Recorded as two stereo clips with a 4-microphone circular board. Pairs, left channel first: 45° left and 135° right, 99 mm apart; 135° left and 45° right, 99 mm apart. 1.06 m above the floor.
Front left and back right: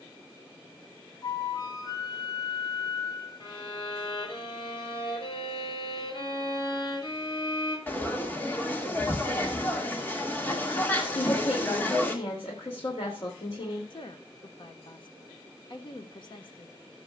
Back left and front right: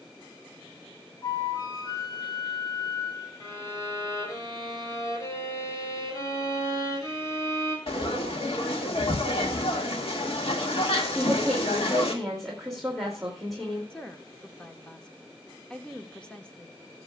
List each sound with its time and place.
1.2 s a flute: 90° left, 2 m
3.4 s a violin: 80° left, 3.5 m
7.9 s frying: 115° left, 1.9 m
11.2 s a woman speaking: 45° left, 2.5 m
13.9 s a woman speaking: 55° left, 1.2 m